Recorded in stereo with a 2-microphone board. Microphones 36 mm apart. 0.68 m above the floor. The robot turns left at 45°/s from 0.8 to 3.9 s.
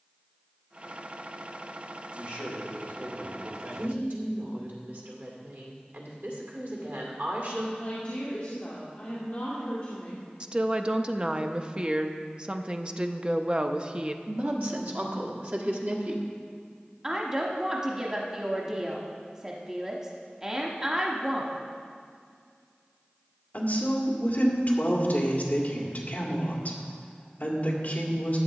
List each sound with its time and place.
2.1 s a man speaking: 25° right, 1.7 m; by 4.7 s 105° right, 1.7 m
3.7 s a woman speaking: 60° right (ahead or behind), 2.5 m; by 7.7 s 65° right (ahead or behind), 2.5 m
7.8 s a woman speaking: 35° left (ahead or behind), 2 m
10.4 s a woman speaking: 30° right (ahead or behind), 0.6 m
14.3 s a woman speaking: 45° right (ahead or behind), 1.2 m
17.0 s a woman speaking: 20° right (ahead or behind), 1.0 m
23.5 s a woman speaking: 45° left (ahead or behind), 1.8 m